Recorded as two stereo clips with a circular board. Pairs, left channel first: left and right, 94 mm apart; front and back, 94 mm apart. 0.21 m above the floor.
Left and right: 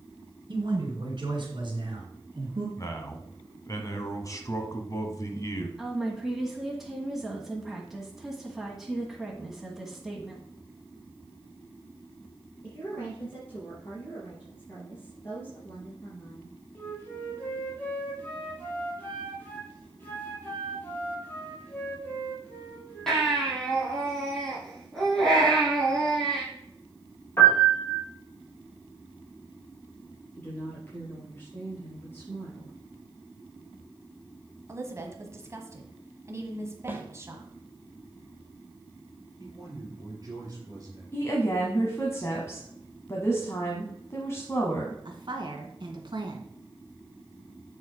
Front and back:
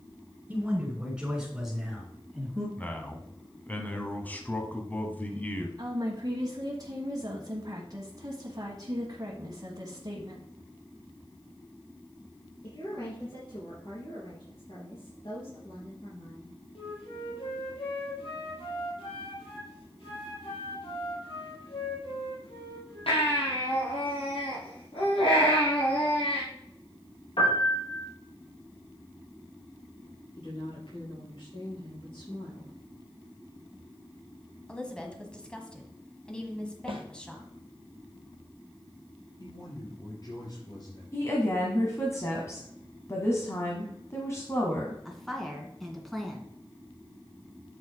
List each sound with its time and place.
0.5 s a man speaking: 110° right, 3 m; by 2.7 s 80° right, 3 m
2.8 s a man speaking: 65° left, 1.3 m
5.8 s a woman speaking: straight behind, 1.4 m
12.6 s a woman speaking: 25° left, 3.5 m
16.8 s a flute: 20° left, 3.5 m
23.1 s a baby crying: 5° left, 3.5 m
27.4 s a piano: 25° left, 3.5 m
30.4 s a woman speaking: 20° left, 4.5 m
34.7 s a woman speaking: 70° right, 1.4 m
36.9 s a snare drum: 160° right, 1.1 m
39.4 s a man speaking: 35° right, 3 m
41.1 s a woman speaking: 45° left, 1.3 m
45.0 s a woman speaking: 90° right, 2.0 m